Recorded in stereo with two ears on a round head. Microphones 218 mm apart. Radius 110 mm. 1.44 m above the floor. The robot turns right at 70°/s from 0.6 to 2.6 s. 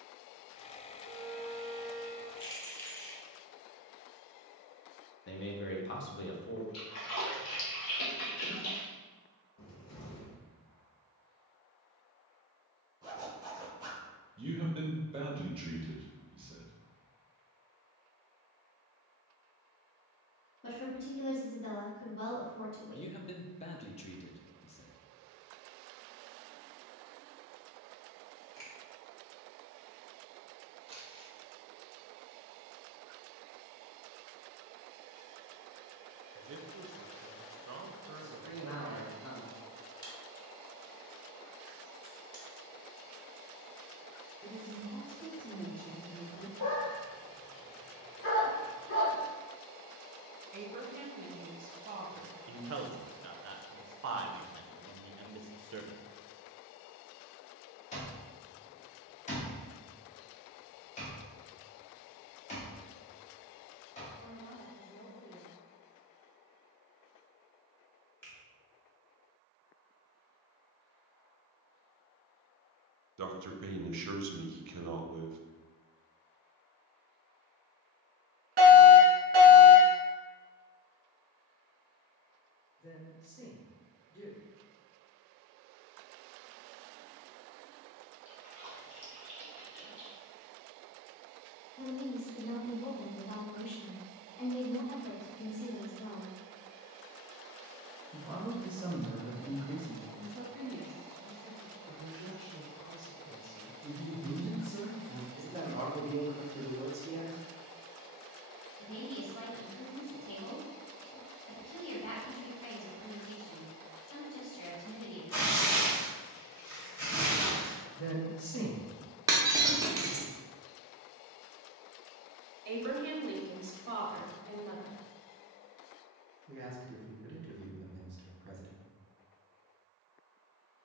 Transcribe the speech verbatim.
They may very possibly afford. You have been badly treated, he said. But her particulars Isabella could well afford to wait. You have been badly treated, he said. Three miles to come. It is impossible to mention the Abraham Lincoln's father. You can tell us something about that. The spy we sent you and the embassy servant. My life is no fear. Doctor Payne assures me he cannot live. Then sing, do. Louise could not be woken without emotion, and made no effort to conceal its flow. He followed the summoner with increasing dignity. Tarquinius, you speak of providential consequences. Would you use it, sir? Um, isn't that an automobile coming through the woods here? Maybe a slight improvement at table? A peculiar backcountry phrase or pronunciation. Some gesture of timidity at the Then sing. Abraham Lincoln's father and mother. We asked if we could interview the minister, President.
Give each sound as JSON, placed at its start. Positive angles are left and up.
{"t": 1.0, "sound": "a violin", "azimuth_deg": -75, "distance_m": 1.2}
{"t": 2.4, "sound": "keys jangling", "side_deg": 25, "distance_m": 0.6}
{"t": 5.3, "sound": "a man speaking", "side_deg": 45, "distance_m": 0.6}
{"t": 6.7, "sound": "a splash", "side_deg": 75, "distance_m": 1.0}
{"t": 9.6, "sound": "a cupboard door", "side_deg": 65, "distance_m": 0.9}
{"t": 13.0, "sound": "a zipper", "side_deg": -15, "distance_m": 1.0}
{"t": 14.4, "sound": "a man speaking", "side_deg": -20, "distance_m": 1.0}
{"t": 20.6, "sound": "a woman speaking", "side_deg": 35, "distance_m": 1.6}
{"t": 22.9, "sound": "a man speaking", "side_deg": 25, "distance_m": 0.5}
{"t": 28.6, "sound": "a finger snap", "side_deg": 10, "distance_m": 0.9}
{"t": 30.9, "sound": "crumpling", "side_deg": -25, "distance_m": 0.8}
{"t": 36.4, "sound": "a man speaking", "side_deg": -55, "distance_m": 0.5}
{"t": 38.2, "sound": "a man speaking", "side_deg": 55, "distance_m": 1.1}
{"t": 40.0, "sound": "a crack", "side_deg": 15, "distance_m": 1.2}
{"t": 44.4, "sound": "a woman speaking", "side_deg": 5, "distance_m": 0.7}
{"t": 46.6, "sound": "a dog barking", "side_deg": 50, "distance_m": 1.8}
{"t": 50.5, "sound": "a woman speaking", "side_deg": -35, "distance_m": 0.7}
{"t": 52.5, "sound": "a man speaking", "side_deg": -50, "distance_m": 0.5}
{"t": 57.9, "sound": "an alarm clock", "side_deg": 30, "distance_m": 1.1}
{"t": 64.2, "sound": "a woman speaking", "side_deg": 35, "distance_m": 1.3}
{"t": 68.2, "sound": "a finger snap", "side_deg": 10, "distance_m": 1.2}
{"t": 73.2, "sound": "a man speaking", "side_deg": -70, "distance_m": 0.6}
{"t": 78.6, "sound": "a fire alarm", "side_deg": -35, "distance_m": 1.2}
{"t": 82.8, "sound": "a man speaking", "side_deg": 30, "distance_m": 1.2}
{"t": 88.2, "sound": "a splash", "side_deg": -5, "distance_m": 1.5}
{"t": 91.8, "sound": "a woman speaking", "side_deg": 25, "distance_m": 1.0}
{"t": 98.1, "sound": "a man speaking", "side_deg": -20, "distance_m": 1.0}
{"t": 100.1, "sound": "a woman speaking", "side_deg": -50, "distance_m": 0.9}
{"t": 101.9, "sound": "a man speaking", "side_deg": 55, "distance_m": 1.6}
{"t": 103.8, "sound": "a man speaking", "side_deg": -10, "distance_m": 1.1}
{"t": 105.4, "sound": "a man speaking", "side_deg": -25, "distance_m": 0.7}
{"t": 108.8, "sound": "a woman speaking", "side_deg": 55, "distance_m": 1.8}
{"t": 115.3, "sound": "tearing paper", "side_deg": 10, "distance_m": 0.9}
{"t": 118.0, "sound": "a man speaking", "side_deg": 60, "distance_m": 1.0}
{"t": 119.3, "sound": "breaking glass", "side_deg": -15, "distance_m": 0.6}
{"t": 122.7, "sound": "a woman speaking", "side_deg": -40, "distance_m": 0.9}
{"t": 126.5, "sound": "a man speaking", "side_deg": -40, "distance_m": 1.1}